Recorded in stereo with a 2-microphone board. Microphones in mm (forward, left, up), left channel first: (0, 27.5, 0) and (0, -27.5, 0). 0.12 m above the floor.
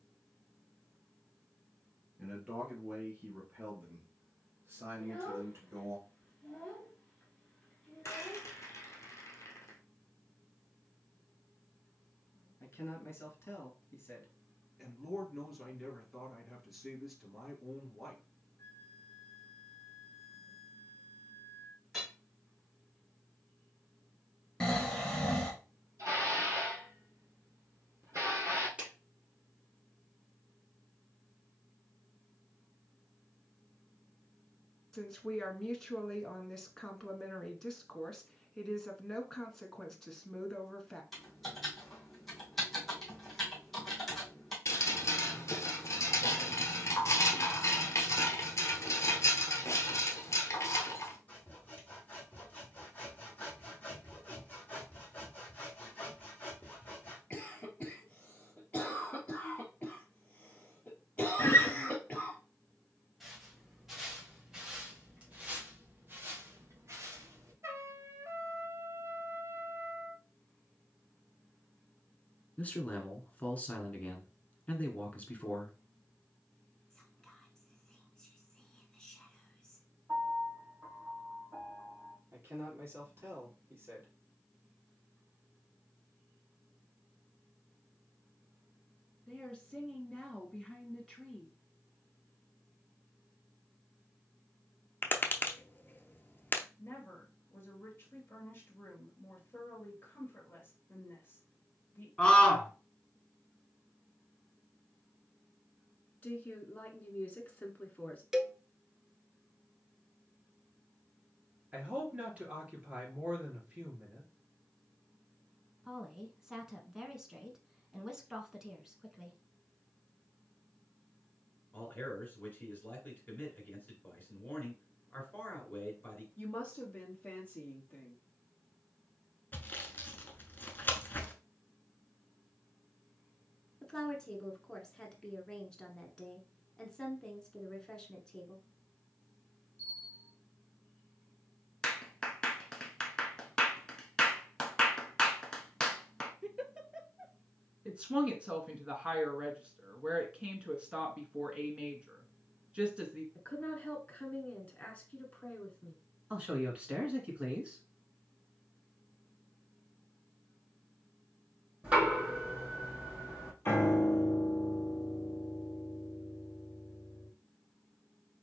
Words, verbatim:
In a dogged way, he repelled them, signing to them to go on. "I cannot myself tell," he said. "And Lord knows I never thought I'd have to say this to my own wife." Since we are mutually on this complimentary discourse, it is of no consequence to smooth over facts. Mister Lamel falls silent again, and they walk as before. Sometimes the things you see in the shadows. "I cannot myself tell," he said. "They are singing now behind the tree." Never was a richly furnished room more thoroughly comfortless than this. The ah! Do you like new music simply for its... I hope not to occupy more than a few minutes. Polly sat up very straight and whisked off the tears quickly. All errors which he is likely to commit against advice and warning are far outweighed by the... You must have been fancying things. The flower table, of course, had to be arranged on that day, and some things for the refreshment table. It swung itself into the higher register, where it came to a stop before A major, just as the... I could not help coming in to ask you to pray with me. I'll show you upstairs, if you please.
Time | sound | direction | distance
2.2 | a man speaking | 10° right (ahead or behind) | 2 m
5.0 | a child speaking | 15° left (ahead or behind) | 1.1 m
8.1 | a rattle | 55° left (ahead or behind) | 1.4 m
12.6 | a man speaking | 50° left (ahead or behind) | 2.5 m
14.8 | a man speaking | centre (ahead or behind) | 2 m
18.6 | a flute | 40° left (ahead or behind) | 0.7 m
21.9 | hammering | 5° right (ahead or behind) | 3.5 m
24.6 | snoring | 15° left (ahead or behind) | 1.3 m
26.0 | dishes clattering | 65° right (ahead or behind) | 2 m
28.8 | a clap | 25° right (ahead or behind) | 3.5 m
34.9 | a woman speaking | 10° left (ahead or behind) | 1.1 m
41.1 | typing on a keyboard | 5° left (ahead or behind) | 2.5 m
44.6 | dripping | 60° left (ahead or behind) | 1.1 m
51.3 | sawing | 30° left (ahead or behind) | 2.5 m
57.3 | a cough | 25° left (ahead or behind) | 3 m
61.4 | a guitar | 45° left (ahead or behind) | 0.8 m
63.2 | footsteps | centre (ahead or behind) | 3.5 m
67.6 | a trumpet | 55° right (ahead or behind) | 0.9 m
72.6 | a man speaking | 25° left (ahead or behind) | 1.2 m
76.9 | whispering | 10° left (ahead or behind) | 1.7 m
80.1 | a piano | 30° right (ahead or behind) | 2.5 m
82.3 | a man speaking | 45° right (ahead or behind) | 3 m
89.3 | a woman speaking | 5° left (ahead or behind) | 1.6 m
95.0 | tapping | 35° left (ahead or behind) | 0.7 m
96.8 | a woman speaking | 40° left (ahead or behind) | 2 m
102.2 | a scream | 15° left (ahead or behind) | 1.3 m
106.2 | a woman speaking | 25° left (ahead or behind) | 1.1 m
108.3 | a cowbell | 10° right (ahead or behind) | 0.6 m
111.7 | a man speaking | 25° right (ahead or behind) | 2.5 m
115.8 | a woman speaking | 10° right (ahead or behind) | 1.0 m
121.7 | a man speaking | 30° left (ahead or behind) | 2.0 m
126.4 | a woman speaking | 25° left (ahead or behind) | 2.5 m
129.5 | sawing | 35° left (ahead or behind) | 0.8 m
133.8 | a woman speaking | 15° left (ahead or behind) | 1.1 m
139.8 | a bell | 50° right (ahead or behind) | 3 m
141.8 | a clap | 15° left (ahead or behind) | 1.2 m
146.4 | a giggle | 15° right (ahead or behind) | 0.6 m
147.8 | a woman speaking | 20° right (ahead or behind) | 1.1 m
153.3 | a woman speaking | 25° left (ahead or behind) | 1.2 m
156.3 | a man speaking | 25° right (ahead or behind) | 1.5 m
161.8 | knocking | 25° right (ahead or behind) | 3.5 m
163.7 | a piano | 45° left (ahead or behind) | 1.2 m